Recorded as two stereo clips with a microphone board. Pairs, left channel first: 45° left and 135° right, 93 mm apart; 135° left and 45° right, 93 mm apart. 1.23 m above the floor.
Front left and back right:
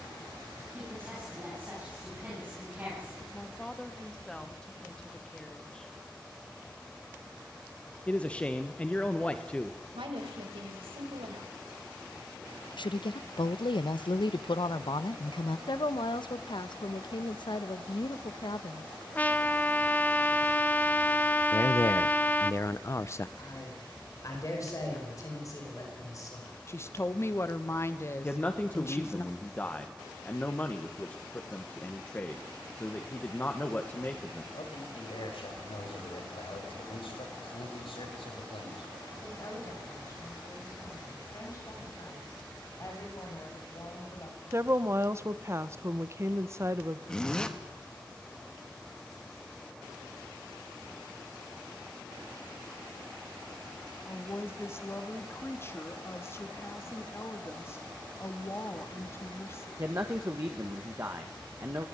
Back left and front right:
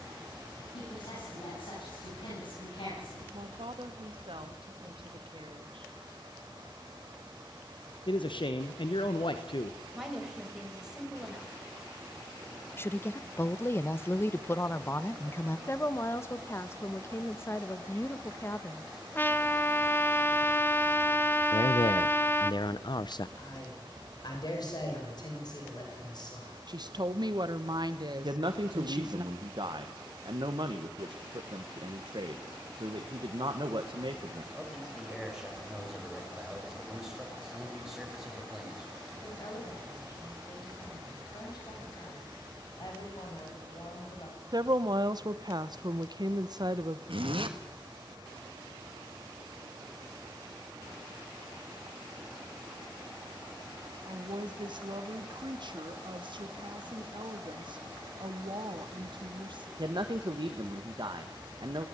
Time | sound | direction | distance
0.7 | a woman speaking | 155° left | 9.5 m
3.3 | a woman speaking | 35° right | 2.5 m
8.1 | a man speaking | 120° left | 1.2 m
9.9 | a woman speaking | 130° right | 6 m
12.8 | a woman speaking | 70° left | 0.8 m
15.7 | a woman speaking | 75° left | 1.0 m
19.1 | a trumpet | 95° left | 0.7 m
21.5 | a man speaking | 105° left | 0.6 m
23.4 | a man speaking | 95° left | 5.5 m
26.7 | a woman speaking | 15° right | 1.4 m
28.2 | a man speaking | 20° right | 1.4 m
34.5 | a man speaking | 40° left | 5.5 m
39.1 | a woman speaking | 95° left | 7 m
44.5 | a woman speaking | 80° right | 1.0 m
47.1 | a zipper | 35° right | 1.8 m
54.0 | a woman speaking | 15° right | 1.9 m
59.8 | a man speaking | 80° right | 1.5 m